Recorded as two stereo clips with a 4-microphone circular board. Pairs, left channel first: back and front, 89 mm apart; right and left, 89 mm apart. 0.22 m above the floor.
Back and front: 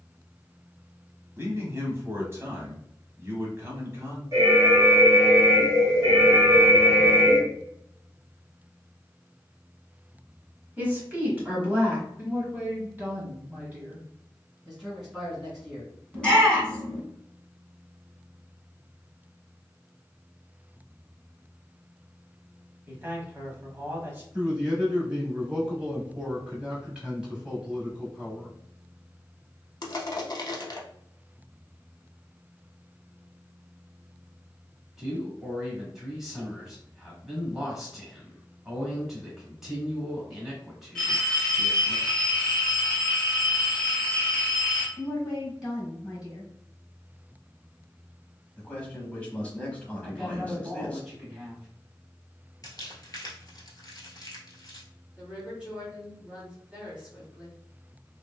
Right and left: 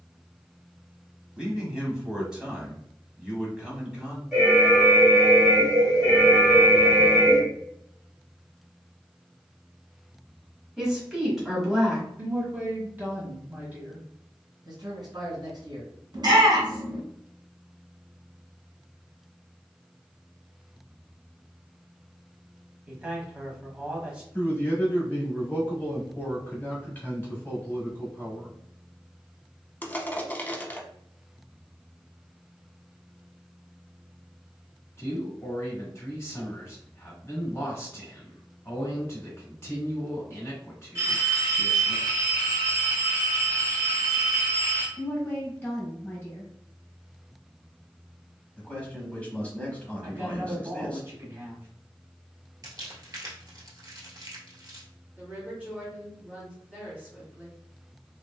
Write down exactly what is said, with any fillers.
Leaving him for a time, you would come in con- His feet are black. In what way done, my dear? His term expires next year. Ass! He thanked her for all that she... True, the editor, being revocable and poor, could not pretend to full political power. Two or even three summers have been lost to him, owing to the continual ineptitude. In what way done, my dear? The question which must next occupy us is this. Which you can have. The River Jordan runs very swiftly.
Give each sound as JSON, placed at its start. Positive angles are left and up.
{"t": 1.4, "sound": "a man speaking", "azimuth_deg": 20, "distance_m": 1.1}
{"t": 4.3, "sound": "an alarm", "azimuth_deg": -5, "distance_m": 1.5}
{"t": 10.8, "sound": "a woman speaking", "azimuth_deg": 15, "distance_m": 1.3}
{"t": 12.2, "sound": "a woman speaking", "azimuth_deg": 45, "distance_m": 1.7}
{"t": 14.7, "sound": "a man speaking", "azimuth_deg": 85, "distance_m": 2.0}
{"t": 16.1, "sound": "a shout", "azimuth_deg": 105, "distance_m": 1.9}
{"t": 22.9, "sound": "a man speaking", "azimuth_deg": 30, "distance_m": 1.0}
{"t": 24.3, "sound": "a man speaking", "azimuth_deg": -65, "distance_m": 1.3}
{"t": 29.8, "sound": "crushing", "azimuth_deg": -155, "distance_m": 0.6}
{"t": 35.0, "sound": "a man speaking", "azimuth_deg": -80, "distance_m": 1.5}
{"t": 41.0, "sound": "a phone ringing", "azimuth_deg": 105, "distance_m": 1.1}
{"t": 45.0, "sound": "a woman speaking", "azimuth_deg": -80, "distance_m": 1.6}
{"t": 48.6, "sound": "a man speaking", "azimuth_deg": -135, "distance_m": 1.0}
{"t": 50.0, "sound": "a man speaking", "azimuth_deg": 90, "distance_m": 1.4}
{"t": 52.6, "sound": "crumpling", "azimuth_deg": 135, "distance_m": 1.1}
{"t": 55.2, "sound": "a woman speaking", "azimuth_deg": 55, "distance_m": 1.6}